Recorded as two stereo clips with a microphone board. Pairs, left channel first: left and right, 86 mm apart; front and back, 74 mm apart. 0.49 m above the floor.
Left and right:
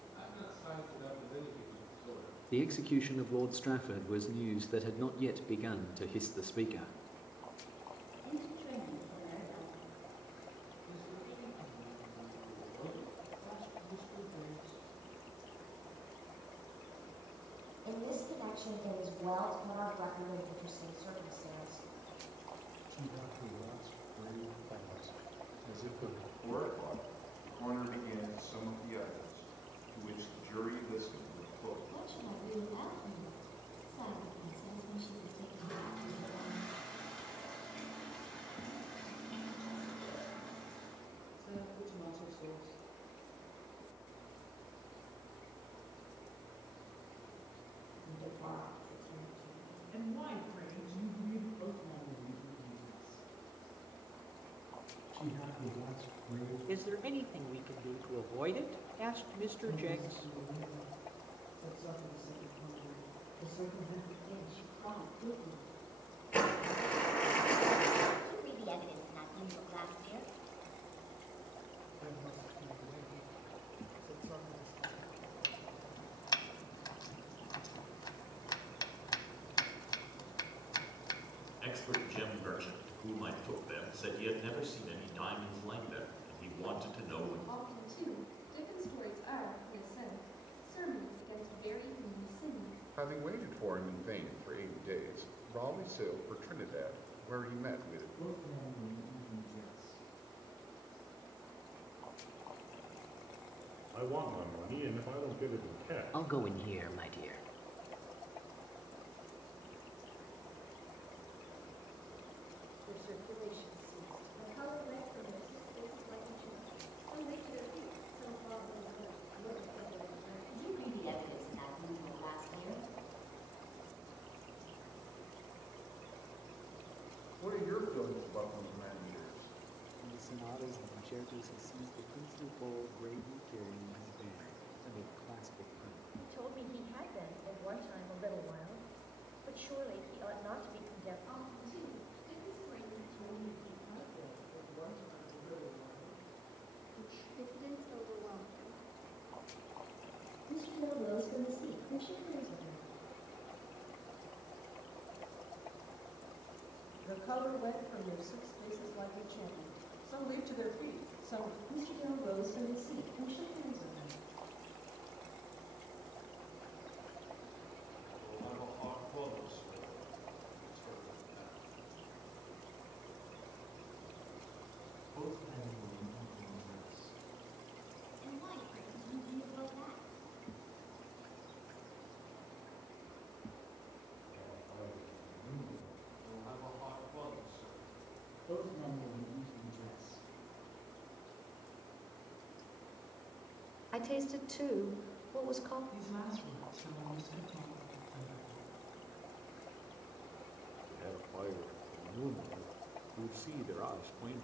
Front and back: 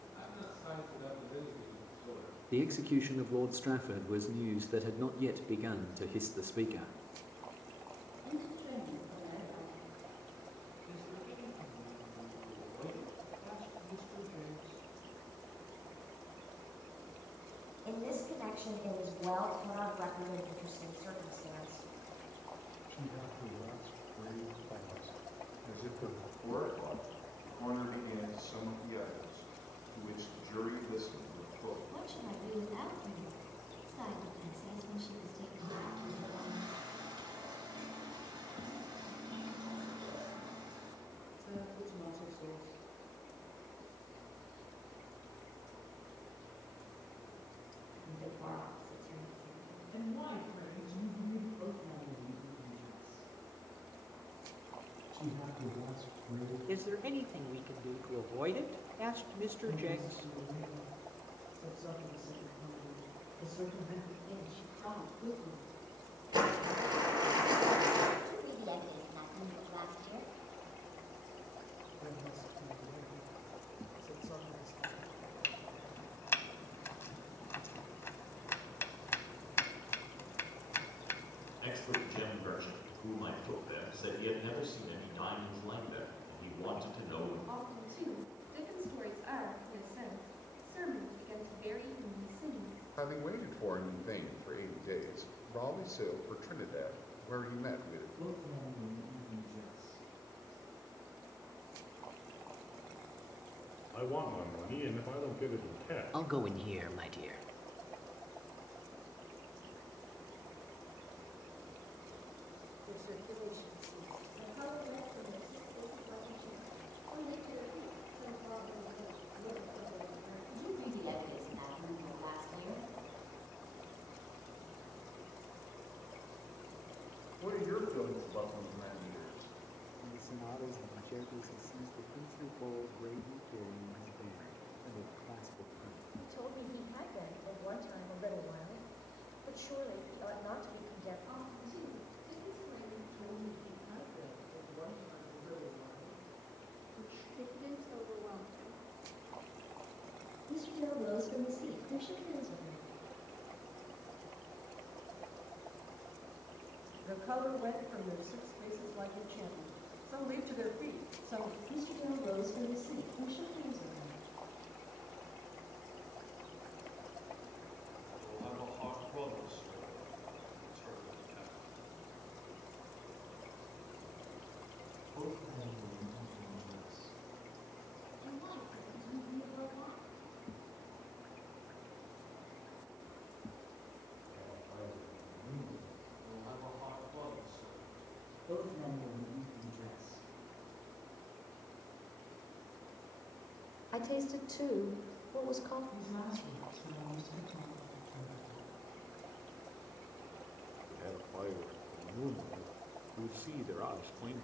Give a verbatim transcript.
The execution of Lord Strafford was news that had not yet begun to hiss the Speaker. In this connection, it is well to put on record an interesting circumstance. She hath me once very fast, as if at four o'clock the coroner began to sum up the items, to which the jury listened with full. What should I do without him? sighed the princess when she was taken back to her room. Serve the tomato sauce. And why, pray, do you believe both men will be She hath the once great. Is there anything we can do to avoid it? Asked Mister Jeggs. Said Suffolk the second time. To circumvent the case, she cried quickly. You read the evidence in that blue book last year? There must be a way, said Suffolk the second. Expert gem merchant, whom I took them, said he had never seen any diamonds like them. He wanted to know. Often, too, Dickens' stories are, in a sense, sermons against very human sins. Having waited for him in vain for eighty days, Raleigh sailed for Trinidad, where he met with both men in evening dress. I want my money, and if I don't get it in cash, I'll go in here, my dear. Their circulation ceased. And how it went from their sick faces like each other. Some lifted their feet, some clawed little others, would have doubled on her. Did you read the evidence in that blue book last year? What are your feelings about those man-eaters? In the sonatas and concertos he sees the princely bowl gravely carrying his band amid classical punk. He told me he had been, at one time, a little wild. But surely he ought not to be condemned. Often, too, Dickens' stories told me he had been, at one time, a little wild. But diffidence overwhelmed him. Mister Dale rose from the seat and shook hands with her. The color went from their six faces like enchantment. Some leaped to their feet, some... Mister Dale rose from the seat and shook hands with her. You'll have a hard problem, sir, returned the captain. Both men were in evening dress. And why, pray, do you grieve about that? You'll have a hard problem, sir. Both men were in evening dress. I tasted too. What was called? These last words found mousqueton and pepper. They had a fire in the moonlight. You would see their eyes plainly.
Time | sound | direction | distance
0.1 | a man speaking | 45° left | 5.5 m
2.5 | a man speaking | 150° left | 0.8 m
8.2 | a woman speaking | 145° left | 5.5 m
10.9 | a man speaking | 80° left | 5 m
17.9 | a woman speaking | 105° right | 3 m
22.9 | a man speaking | 65° right | 1.9 m
26.3 | a man speaking | 35° left | 3.5 m
31.9 | a woman speaking | 90° left | 4.5 m
35.6 | a toilet flushing | 170° left | 6 m
41.4 | a woman speaking | 45° left | 5.5 m
47.9 | a woman speaking | 105° left | 7.5 m
49.9 | a woman speaking | 5° right | 4 m
51.6 | a man speaking | 115° left | 5.5 m
55.1 | a man speaking | 165° left | 3.5 m
56.7 | a man speaking | 145° right | 0.9 m
59.6 | a man speaking | 95° left | 6.5 m
64.2 | a woman speaking | 85° left | 6.5 m
66.3 | crumpling | 160° left | 7.5 m
68.2 | a woman speaking | 160° left | 2 m
72.0 | a man speaking | 25° right | 2.0 m
74.8 | chopping | 55° left | 0.6 m
81.6 | a man speaking | straight ahead | 5 m
87.5 | a woman speaking | 120° left | 3.5 m
93.0 | a man speaking | 35° right | 1.4 m
98.2 | a man speaking | 135° left | 6 m
103.9 | a man speaking | 50° right | 1.2 m
106.1 | a man speaking | 110° left | 0.8 m
112.9 | a woman speaking | 150° right | 2.0 m
114.4 | a woman speaking | 155° left | 7 m
120.5 | a woman speaking | 145° left | 4.5 m
127.4 | a man speaking | 45° left | 2.5 m
130.0 | a man speaking | straight ahead | 1.0 m
136.2 | a woman speaking | 25° right | 2.0 m
141.3 | a woman speaking | 165° left | 4.5 m
143.0 | a woman speaking | 120° left | 4.5 m
147.4 | a woman speaking | 130° right | 1.2 m
150.5 | a woman speaking | 100° left | 8 m
157.1 | a woman speaking | 125° left | 2 m
161.7 | a woman speaking | 20° right | 3 m
168.2 | a man speaking | 105° left | 4 m
175.2 | a man speaking | 165° right | 4 m
178.2 | a woman speaking | 10° left | 4 m
184.3 | a man speaking | 105° left | 6.5 m
186.2 | a man speaking | 170° right | 3.5 m
188.5 | a man speaking | 125° left | 7.5 m
193.9 | a woman speaking | 5° left | 1.4 m
195.9 | a woman speaking | straight ahead | 5 m
200.9 | a man speaking | 135° right | 0.9 m